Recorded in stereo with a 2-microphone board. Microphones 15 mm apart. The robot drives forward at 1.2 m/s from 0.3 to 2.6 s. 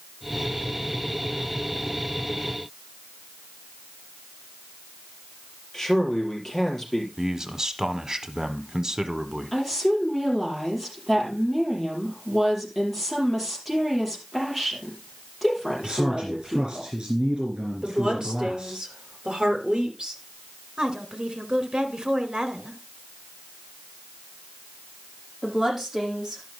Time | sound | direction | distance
5.7 | a man speaking | 25° left (ahead or behind) | 4 m
7.2 | a man speaking | 25° right (ahead or behind) | 1.1 m
9.5 | a woman speaking | centre (ahead or behind) | 5 m
15.8 | a man speaking | 60° right (ahead or behind) | 3 m
17.8 | a woman speaking | 45° right (ahead or behind) | 3.5 m
20.8 | a woman speaking | 50° right (ahead or behind) | 1.7 m
25.4 | a woman speaking | 20° right (ahead or behind) | 6.5 m